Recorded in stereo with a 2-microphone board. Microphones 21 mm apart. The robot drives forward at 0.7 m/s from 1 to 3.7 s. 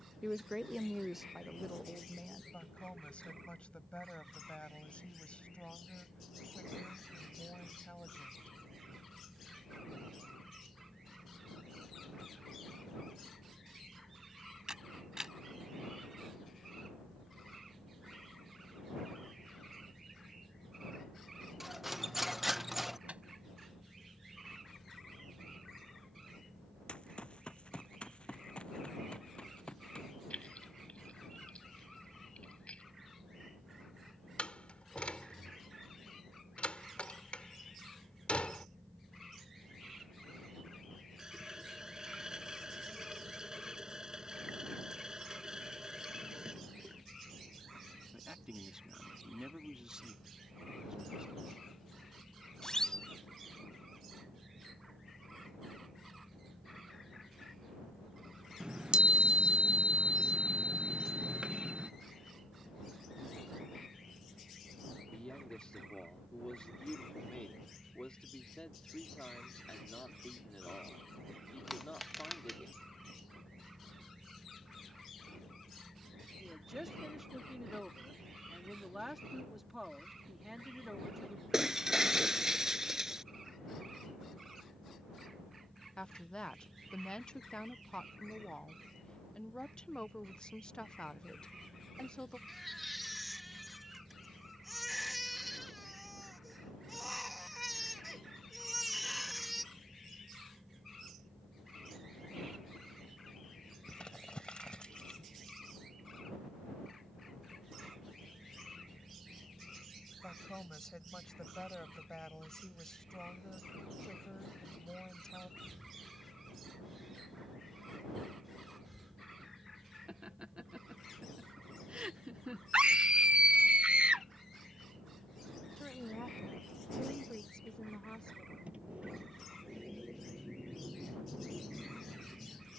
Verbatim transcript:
He was greatly amused by the little old man. But Comus had much the better of the battle, as he was stronger, quicker, and more intelligent. Acting in this manner, he never loses sleep. The youngest of all, who was the beautiful maiden, was to be fed three times and not eaten at all. He could not find it in. He had just finished looking it over, and when the last boot was polished, he handed it over to the After that, the man took down a pot from the wall and rubbed him over with some stuff out of it, and so the But Comus had much the better of the battle, as he was stronger, quicker, and more intelligent. Shortly after, William Breeks was in the hospital.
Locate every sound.
0.2 s a woman speaking: 20° right (ahead or behind); by 2.4 s 5° right (ahead or behind)
2.5 s a woman speaking: 65° left (ahead or behind); by 8.6 s 60° left (ahead or behind)
14.7 s a camera shutter: 25° right (ahead or behind)
21.6 s cutlery clinking: 15° right (ahead or behind)
23.1 s a microwave: 85° right
26.9 s running footsteps: 65° left (ahead or behind); by 30.1 s 60° left (ahead or behind)
30.3 s keys jangling: 75° left (ahead or behind)
34.4 s a door slam: 65° left (ahead or behind)
41.2 s a running tap: 30° right (ahead or behind)
48.1 s a man speaking: 35° right (ahead or behind)
52.6 s a siren: 35° left (ahead or behind)
58.6 s a chime: 45° right (ahead or behind)
65.1 s a man speaking: 40° left (ahead or behind)
71.7 s crushing: centre (ahead or behind)
76.4 s a woman speaking: 10° right (ahead or behind)
81.5 s breaking glass: 25° right (ahead or behind)
86.0 s a woman speaking: 50° left (ahead or behind)
92.5 s a baby crying: centre (ahead or behind)
103.9 s crumpling: 50° left (ahead or behind)
110.2 s a woman speaking: 30° left (ahead or behind)
115.6 s breathing: 5° right (ahead or behind)
120.1 s laughter: 60° right (ahead or behind)
122.7 s a scream: 65° right (ahead or behind)
125.8 s a woman speaking: 50° left (ahead or behind)
128.7 s a sliding door: 85° right